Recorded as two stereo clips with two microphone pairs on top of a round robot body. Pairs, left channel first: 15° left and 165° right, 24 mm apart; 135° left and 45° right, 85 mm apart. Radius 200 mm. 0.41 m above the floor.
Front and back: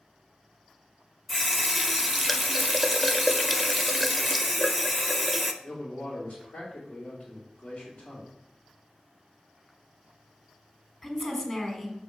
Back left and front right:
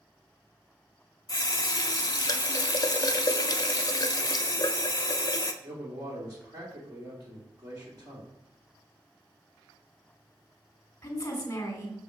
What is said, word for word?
The open water was practically up to Glacier Tongue. Princess Mary,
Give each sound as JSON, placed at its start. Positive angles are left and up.
{"t": 1.3, "sound": "a running tap", "azimuth_deg": 100, "distance_m": 0.8}
{"t": 5.6, "sound": "a man speaking", "azimuth_deg": 10, "distance_m": 3.0}
{"t": 11.0, "sound": "a woman speaking", "azimuth_deg": 80, "distance_m": 2.0}